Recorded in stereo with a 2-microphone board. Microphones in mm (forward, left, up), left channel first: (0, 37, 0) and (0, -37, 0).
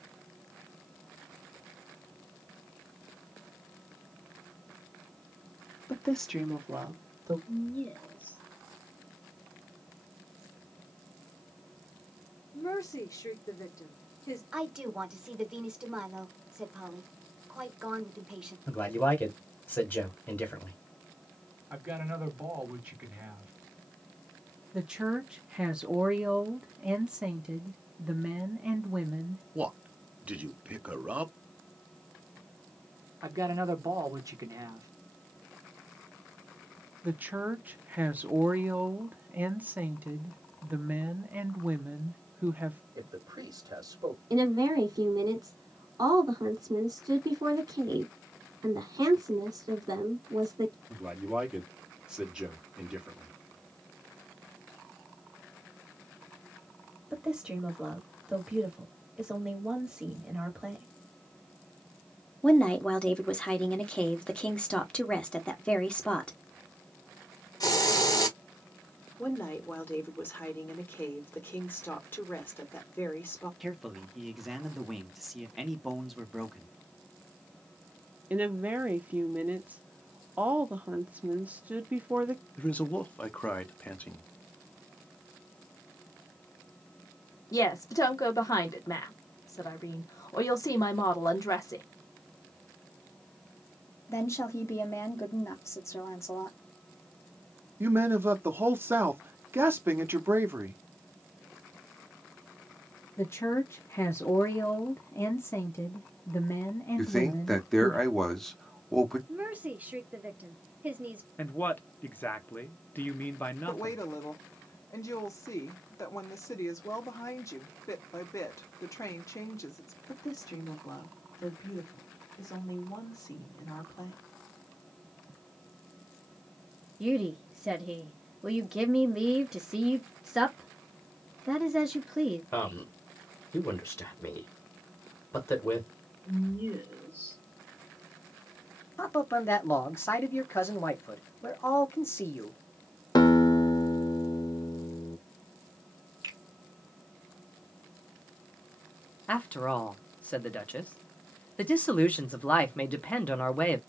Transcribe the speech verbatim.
But this dream of love, the yes. Mercy, shrieked the victim. His I do want to see the Venus de Milo, said Polly, quite gone with impatience. I'm glad you like it, said Joe, indifferently. I've got another ball which you can have. The church has aureoled and sainted the men and women. What? Did you pick her up? I've got another ball which you can have. The church has aureoled and sainted the men and women who have... If the priest has spoken... In a very few minutes, all the huntsmen stood before the cave, and the handsomest of them was the... I'm glad you like it, said Joe, indifferently. But this dream of love, though beautiful, is only one scene in our play. One night, while David was hiding in a cave, the king stopped to rest at that very spot. One night, while David was hiding in a cave, the king stopped to rest at that very spot. Carefully, he examined the wing to see if any bones were broken. In a very few minutes, all the huntsmen stood before the... There is a wolf, I cried, panting. Yes, but don't go behind it, ma'am, said Irene, or you'll see my model undressing. Then shall he be a man good enough, said Sir Lancelot. You men have left the whole South gasping at your bravery. The church has aureoled and sainted the men and women. You think that there I was, open... Mercy, shrieked the victim, his knees... And what, exactly, do you mean by nothing? But wait a little, and you will see that when the city is well behind you, bit by bit, the train changes its... But this dream of love, though beautiful, is only one scene in our play. Beauty, said he, will you give me leave to see you sup? That is as you please. Um, you understand me, but that with... Yes. Hop up on that log side of your cousin Whitefoot, where all can see you. After all, said the Duchess, the disillusions of life may depend on our way of...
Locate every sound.
5.9 s a woman speaking: 30° left (ahead or behind), 1.0 m; by 7.4 s 50° right (ahead or behind), 1.8 m
7.5 s a woman speaking: 20° left (ahead or behind), 0.7 m
12.5 s a woman speaking: 50° left (ahead or behind), 1.3 m
14.5 s a woman speaking: 10° right (ahead or behind), 1.5 m
18.7 s a man speaking: 25° left (ahead or behind), 1.9 m
21.7 s a man speaking: 25° right (ahead or behind), 1.9 m
24.7 s a woman speaking: 10° right (ahead or behind), 0.6 m
29.6 s a man speaking: 20° right (ahead or behind), 0.5 m
33.2 s a man speaking: 50° right (ahead or behind), 1.1 m
37.0 s a woman speaking: 20° right (ahead or behind), 0.7 m
43.0 s a man speaking: 55° right (ahead or behind), 2 m
44.3 s a woman speaking: 60° right (ahead or behind), 2.5 m
50.9 s a man speaking: 10° right (ahead or behind), 1.3 m
57.1 s a woman speaking: 10° right (ahead or behind), 1.4 m
62.4 s a woman speaking: 15° left (ahead or behind), 1.0 m
67.6 s a hiss: 60° left (ahead or behind), 1.1 m
69.2 s a woman speaking: 25° left (ahead or behind), 1.5 m
73.6 s a man speaking: centre (ahead or behind), 0.9 m
78.3 s a woman speaking: 20° right (ahead or behind), 0.8 m
82.6 s a man speaking: 20° left (ahead or behind), 0.6 m
87.5 s a woman speaking: 50° left (ahead or behind), 1.1 m
94.1 s a woman speaking: 40° left (ahead or behind), 1.3 m
97.8 s a man speaking: 30° right (ahead or behind), 0.9 m
103.2 s a woman speaking: 35° left (ahead or behind), 0.7 m
107.0 s a man speaking: 5° left (ahead or behind), 1.1 m
109.3 s a woman speaking: 20° right (ahead or behind), 0.9 m
111.4 s a man speaking: 25° left (ahead or behind), 0.7 m
113.7 s a woman speaking: 45° left (ahead or behind), 1.0 m
120.1 s a woman speaking: 55° left (ahead or behind), 1.7 m
127.0 s a woman speaking: 5° right (ahead or behind), 0.8 m
132.5 s a man speaking: 35° left (ahead or behind), 1.8 m
136.2 s a woman speaking: 30° right (ahead or behind), 2 m
139.0 s a man speaking: 35° left (ahead or behind), 0.8 m
143.2 s a guitar: 65° left (ahead or behind), 0.7 m
146.2 s a finger snap: 60° right (ahead or behind), 2 m
149.3 s a man speaking: 20° left (ahead or behind), 0.7 m